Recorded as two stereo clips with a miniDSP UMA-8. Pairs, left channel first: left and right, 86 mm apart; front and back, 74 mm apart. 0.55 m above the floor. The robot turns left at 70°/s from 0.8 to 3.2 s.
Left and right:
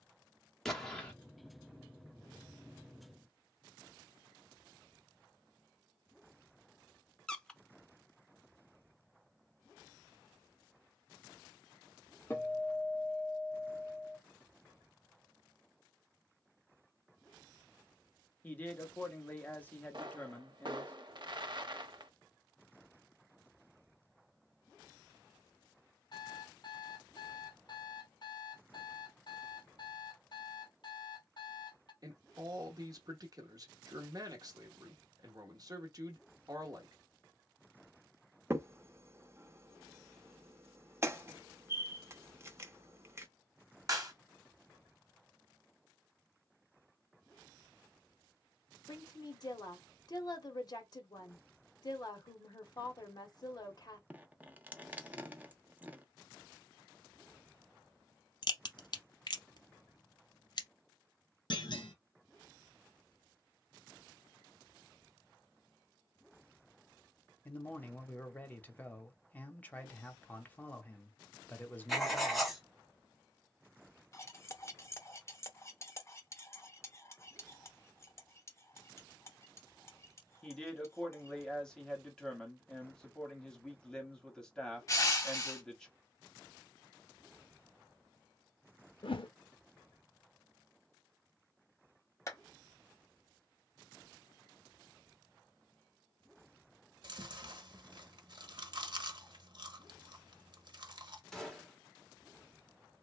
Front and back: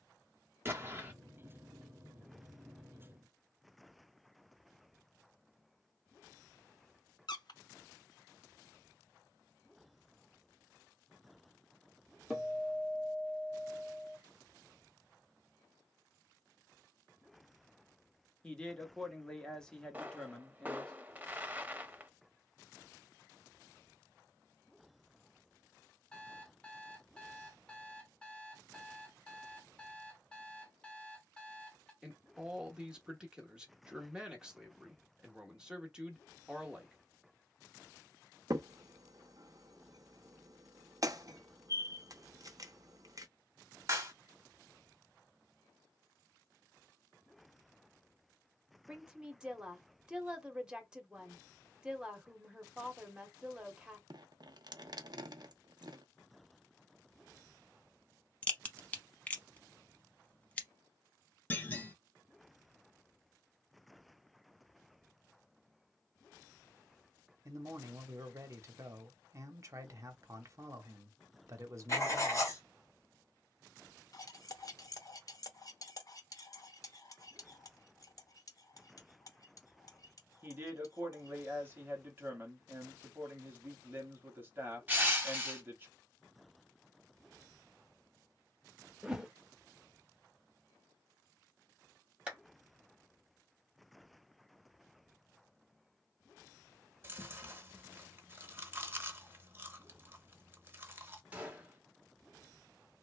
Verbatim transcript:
He did accordingly as he had determined. And in all these particulars, Germanic slavery and Roman servitude are alike. Bring to me Dilla, Dilla the rejected one, Dilla whom her father Masilo cast. In the morning, when we were ready to go, Ham tried to have Pont follow him, but it was no good. He did accordingly as he had determined, and supporting his weak limbs with a staff, entered the church.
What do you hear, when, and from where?
0.7 s an explosion: 170° left, 1.1 m; by 1.1 s 150° left, 1.1 m
7.3 s a squeak: 10° left, 0.5 m
12.3 s a guitar: 90° left, 1.3 m
18.4 s a man speaking: 60° left, 0.9 m
19.9 s a pop: 115° right, 0.6 m
26.1 s an alarm clock: 75° left, 0.9 m
32.0 s a man speaking: 105° right, 0.9 m
38.5 s a crack: 145° right, 0.5 m
43.9 s a clap: 130° right, 1.0 m
48.9 s a woman speaking: 105° left, 1.0 m
54.1 s dripping: 160° right, 0.5 m
58.4 s a crack: 70° left, 0.7 m
61.5 s a clunk: 65° left, 0.8 m
67.5 s a man speaking: 155° left, 0.9 m
71.9 s writing: straight ahead, 1.7 m
74.1 s cutlery clinking: 35° left, 0.7 m
80.4 s a man speaking: 160° left, 1.4 m
84.9 s crushing: 120° left, 1.1 m
89.0 s a whoosh: 100° left, 0.5 m
92.3 s a clap: 110° left, 1.2 m
97.0 s chewing: 120° right, 0.8 m
101.3 s a gunshot: 170° left, 1.2 m